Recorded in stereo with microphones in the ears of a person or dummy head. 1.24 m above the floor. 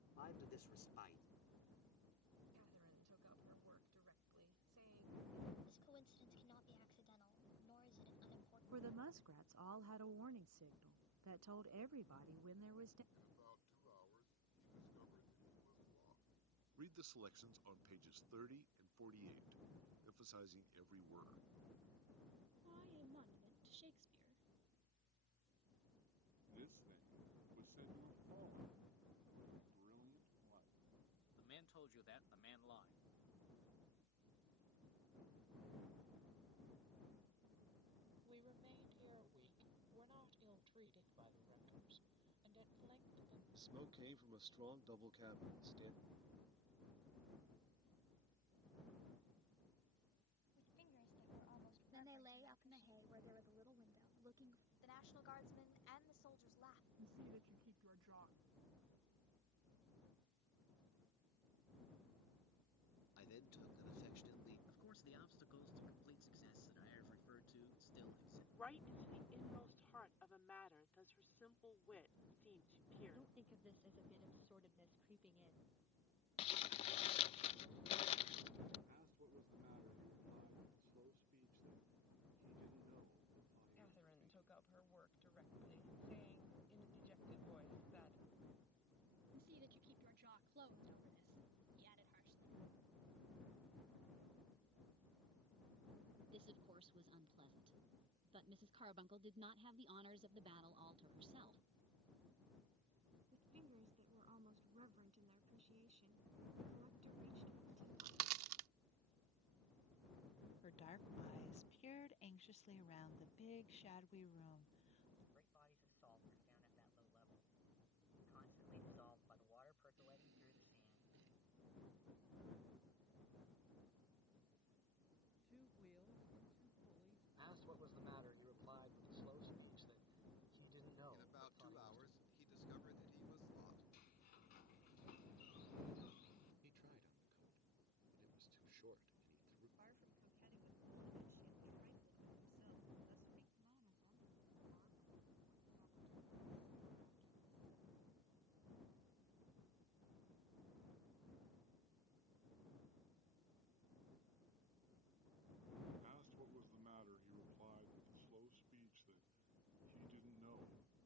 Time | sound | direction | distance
0.2 | a man speaking | 50° left (ahead or behind) | ?
2.5 | a woman speaking | 90° right | ?
5.7 | a woman speaking | 20° left (ahead or behind) | ?
8.7 | a woman speaking | 75° right (ahead or behind) | ?
13.1 | a man speaking | 80° left | ?
16.8 | a man speaking | 80° right | ?
22.6 | a woman speaking | 35° right (ahead or behind) | ?
26.5 | a man speaking | 40° right (ahead or behind) | ?
31.4 | a man speaking | 60° left (ahead or behind) | ?
38.2 | a woman speaking | 30° right (ahead or behind) | ?
43.5 | a man speaking | 25° right (ahead or behind) | ?
50.6 | a woman speaking | 50° left (ahead or behind) | ?
51.9 | a woman speaking | 20° right (ahead or behind) | ?
54.8 | a woman speaking | 65° left (ahead or behind) | ?
57.0 | a woman speaking | 65° right (ahead or behind) | ?
63.2 | a man speaking | 65° left (ahead or behind) | ?
64.7 | a man speaking | 80° left | ?
68.5 | a woman speaking | 10° left (ahead or behind) | ?
73.1 | a woman speaking | 5° right (ahead or behind) | ?
76.4 | crumpling | 30° left (ahead or behind) | ?
78.9 | a man speaking | 45° right (ahead or behind) | ?
83.8 | a woman speaking | 5° left (ahead or behind) | ?
89.3 | a woman speaking | 50° right (ahead or behind) | ?
96.3 | a woman speaking | 30° right (ahead or behind) | ?
103.3 | a woman speaking | 30° right (ahead or behind) | ?
107.7 | a crack | 80° right | ?
110.6 | a woman speaking | 35° left (ahead or behind) | ?
115.3 | a man speaking | 10° left (ahead or behind) | ?
120.0 | a drawer | 65° right (ahead or behind) | ?
125.4 | a man speaking | centre (ahead or behind) | ?
127.4 | a man speaking | 20° right (ahead or behind) | ?
131.1 | a man speaking | 45° left (ahead or behind) | ?
133.9 | a sliding door | 45° left (ahead or behind) | ?
136.6 | a man speaking | 50° right (ahead or behind) | ?
139.8 | a woman speaking | 40° right (ahead or behind) | ?
143.5 | a woman speaking | 25° right (ahead or behind) | ?
156.0 | a man speaking | 35° right (ahead or behind) | ?